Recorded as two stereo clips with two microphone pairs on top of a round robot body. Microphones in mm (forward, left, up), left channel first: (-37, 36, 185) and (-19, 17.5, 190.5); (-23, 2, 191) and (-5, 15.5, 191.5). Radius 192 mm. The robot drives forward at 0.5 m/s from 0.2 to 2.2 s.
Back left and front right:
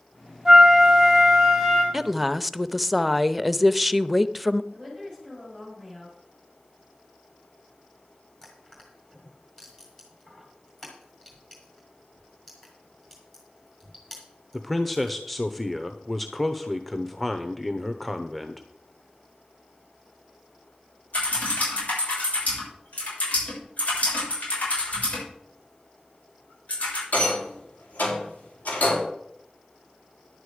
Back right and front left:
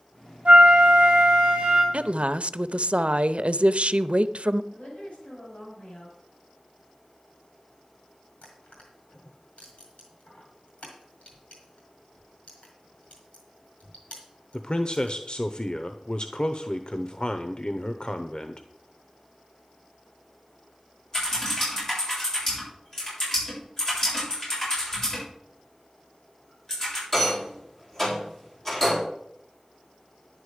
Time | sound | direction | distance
0.5 | a flute | 15° left | 1.0 m
1.9 | a woman speaking | 40° left | 0.7 m
4.7 | a woman speaking | 150° right | 5 m
8.4 | crushing | 145° right | 1.7 m
14.5 | a man speaking | 155° right | 0.9 m
21.1 | typing on a keyboard | 155° left | 7 m
27.1 | a rattle | 145° left | 3.5 m